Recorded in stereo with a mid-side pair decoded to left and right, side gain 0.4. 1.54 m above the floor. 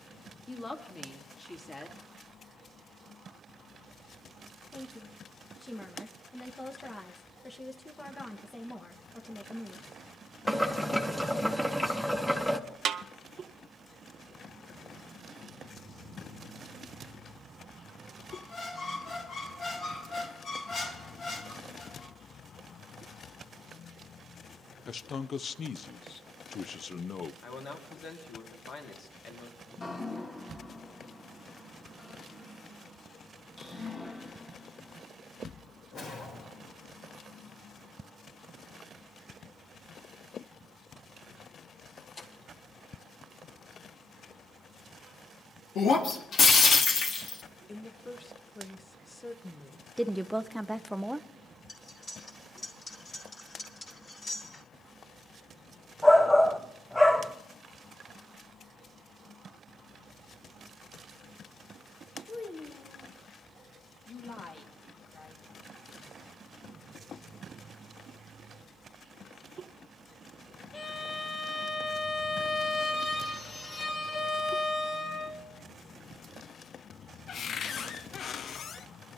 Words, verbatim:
He loved me, she said. Thank you, she murmured, and then closed her eyes, for she was too far gone to say more, or to make a move. Kashtanka sneezes, wishes her no. I will now present you with the finest and most... Whoops! In the first place, certainly. Didn't you both come back for more?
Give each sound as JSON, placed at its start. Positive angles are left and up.
{"t": 0.5, "sound": "a woman speaking", "azimuth_deg": 25, "distance_m": 2.5}
{"t": 4.7, "sound": "a woman speaking", "azimuth_deg": 10, "distance_m": 1.2}
{"t": 10.5, "sound": "boiling", "azimuth_deg": 0, "distance_m": 1.4}
{"t": 12.8, "sound": "a snare drum", "azimuth_deg": -70, "distance_m": 0.6}
{"t": 18.3, "sound": "a squeak", "azimuth_deg": 65, "distance_m": 3.5}
{"t": 24.9, "sound": "a man speaking", "azimuth_deg": 50, "distance_m": 0.7}
{"t": 27.4, "sound": "a man speaking", "azimuth_deg": 60, "distance_m": 2.5}
{"t": 29.6, "sound": "dripping", "azimuth_deg": 45, "distance_m": 2.0}
{"t": 35.9, "sound": "a whoosh", "azimuth_deg": 70, "distance_m": 3.5}
{"t": 42.1, "sound": "tearing paper", "azimuth_deg": 45, "distance_m": 2.5}
{"t": 45.8, "sound": "breaking glass", "azimuth_deg": 65, "distance_m": 2.0}
{"t": 47.7, "sound": "a woman speaking", "azimuth_deg": 20, "distance_m": 0.9}
{"t": 50.0, "sound": "a woman speaking", "azimuth_deg": -5, "distance_m": 0.7}
{"t": 51.7, "sound": "cutlery clinking", "azimuth_deg": 40, "distance_m": 2.5}
{"t": 56.0, "sound": "a shout", "azimuth_deg": 15, "distance_m": 3.0}
{"t": 62.3, "sound": "a child speaking", "azimuth_deg": 50, "distance_m": 2.0}
{"t": 64.1, "sound": "a woman speaking", "azimuth_deg": 50, "distance_m": 2.5}
{"t": 70.7, "sound": "a violin", "azimuth_deg": 45, "distance_m": 3.0}
{"t": 77.3, "sound": "a cupboard door", "azimuth_deg": 60, "distance_m": 0.6}